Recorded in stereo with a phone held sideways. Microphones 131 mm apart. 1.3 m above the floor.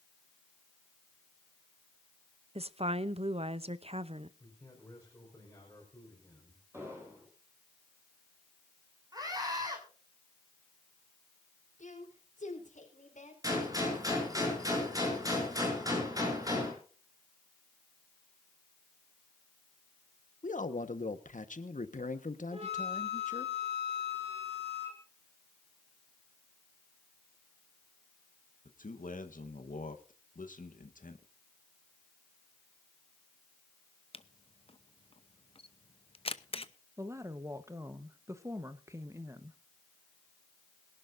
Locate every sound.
2.5 s a woman speaking: 50° right (ahead or behind), 0.7 m
4.4 s a man speaking: 20° left (ahead or behind), 5 m
6.7 s an explosion: 20° right (ahead or behind), 8 m
9.1 s a scream: 30° right (ahead or behind), 6.5 m
11.8 s a woman speaking: 65° left (ahead or behind), 4 m
13.4 s a gunshot: 25° right (ahead or behind), 5.5 m
20.4 s a man speaking: 70° left (ahead or behind), 1.3 m
22.5 s a flute: 50° right (ahead or behind), 4 m
28.6 s a man speaking: 80° left, 1.2 m
34.1 s a camera shutter: 45° left (ahead or behind), 0.7 m
37.0 s a woman speaking: 20° right (ahead or behind), 1.2 m